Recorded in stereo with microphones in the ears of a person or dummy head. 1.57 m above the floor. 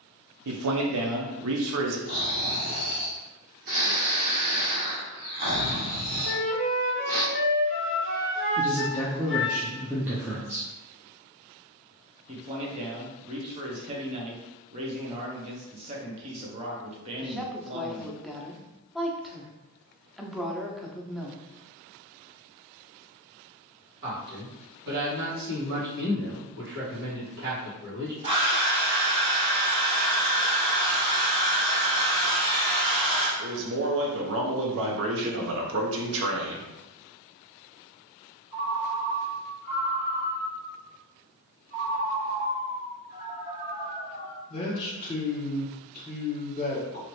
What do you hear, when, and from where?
0.5 s a man speaking: 85° right, 0.8 m
2.1 s snoring: 45° right (ahead or behind), 0.7 m
6.2 s a flute: 50° right (ahead or behind), 1.5 m
8.6 s a man speaking: centre (ahead or behind), 0.6 m
12.3 s a man speaking: 30° right (ahead or behind), 0.9 m
17.2 s a woman speaking: 5° right (ahead or behind), 0.5 m
24.0 s a man speaking: 45° right (ahead or behind), 1.7 m
28.2 s a hair dryer: 25° right (ahead or behind), 1.1 m
33.4 s a man speaking: 65° right (ahead or behind), 0.8 m
38.5 s a ringtone: 10° right (ahead or behind), 1.4 m
44.5 s a man speaking: 40° left (ahead or behind), 1.5 m